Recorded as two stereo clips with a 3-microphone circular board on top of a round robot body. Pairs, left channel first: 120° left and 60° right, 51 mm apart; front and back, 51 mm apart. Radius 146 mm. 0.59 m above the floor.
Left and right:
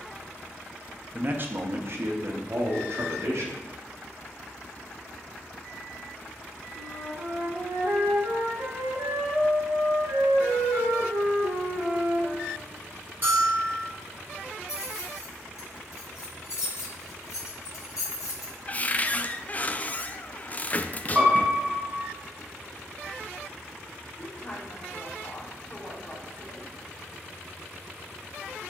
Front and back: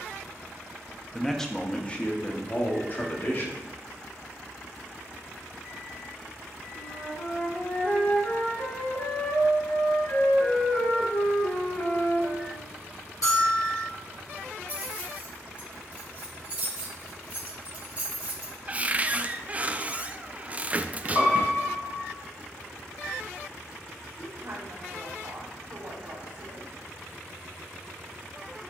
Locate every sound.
1.1 s a man speaking: 90° right, 1.0 m; by 3.7 s 40° right, 2 m
6.8 s a flute: 40° right, 2 m
13.2 s a bell: 10° right, 3 m
14.7 s keys jangling: 115° left, 1.9 m
18.7 s a cupboard door: 145° left, 0.5 m
21.1 s a piano: 10° left, 3 m
24.2 s a woman speaking: 165° left, 2.5 m